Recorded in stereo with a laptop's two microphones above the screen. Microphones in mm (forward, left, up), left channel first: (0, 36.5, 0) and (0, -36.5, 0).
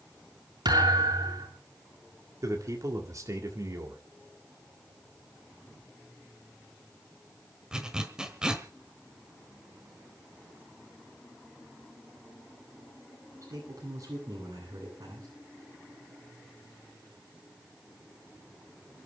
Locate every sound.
0.7 s a thud: 80° right, 5 m
2.4 s a man speaking: 50° right (ahead or behind), 2 m
7.7 s a zipper: 10° right (ahead or behind), 1.3 m
13.4 s a man speaking: 50° right (ahead or behind), 9 m